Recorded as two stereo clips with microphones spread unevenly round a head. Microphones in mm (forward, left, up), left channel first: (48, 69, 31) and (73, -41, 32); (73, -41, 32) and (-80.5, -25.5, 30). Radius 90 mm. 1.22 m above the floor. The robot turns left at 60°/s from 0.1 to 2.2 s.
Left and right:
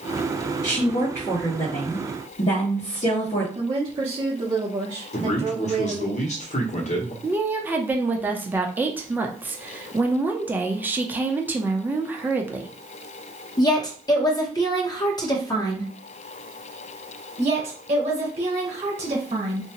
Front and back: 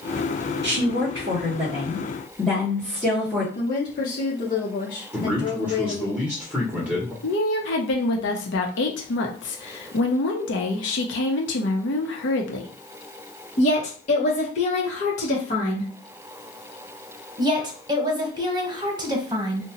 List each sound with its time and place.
0.6 s a woman speaking: 175° left, 1.2 m; by 3.5 s 80° left, 1.2 m
3.5 s a woman speaking: 35° right, 0.8 m
5.1 s a man speaking: 95° left, 1.2 m
7.2 s a woman speaking: straight ahead, 0.7 m
13.6 s a woman speaking: 45° left, 1.0 m
17.4 s a woman speaking: 120° right, 1.0 m